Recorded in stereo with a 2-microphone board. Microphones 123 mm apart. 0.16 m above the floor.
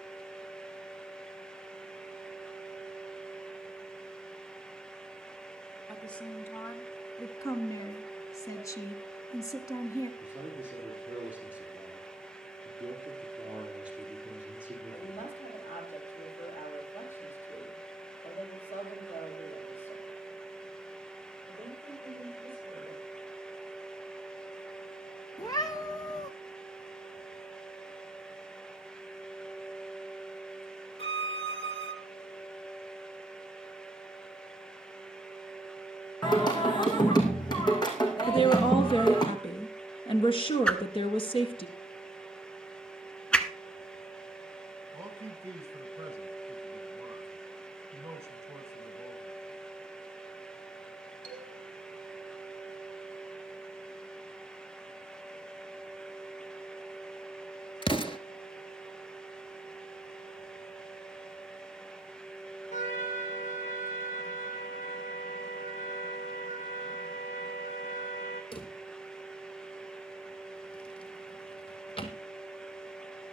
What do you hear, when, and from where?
5.9 s a woman speaking: centre (ahead or behind), 1.5 m; by 7.3 s 35° left (ahead or behind), 2 m
7.4 s a woman speaking: 25° left (ahead or behind), 1.6 m
10.2 s a man speaking: 10° right (ahead or behind), 3.5 m
14.9 s a woman speaking: 70° left (ahead or behind), 6.5 m
21.5 s a woman speaking: 15° right (ahead or behind), 9.5 m
25.4 s a cat meowing: 35° left (ahead or behind), 0.9 m
31.0 s a violin: 50° left (ahead or behind), 1.6 m
36.2 s singing: 35° left (ahead or behind), 2.5 m
38.3 s a woman speaking: 45° left (ahead or behind), 1.7 m
40.7 s a whoosh: 10° left (ahead or behind), 1.0 m
44.9 s a man speaking: 25° right (ahead or behind), 1.6 m
51.2 s a man speaking: 40° left (ahead or behind), 6.5 m
57.8 s an explosion: 45° left (ahead or behind), 0.8 m
62.7 s a trumpet: 80° left, 1.5 m
68.5 s a drawer: 45° left (ahead or behind), 1.5 m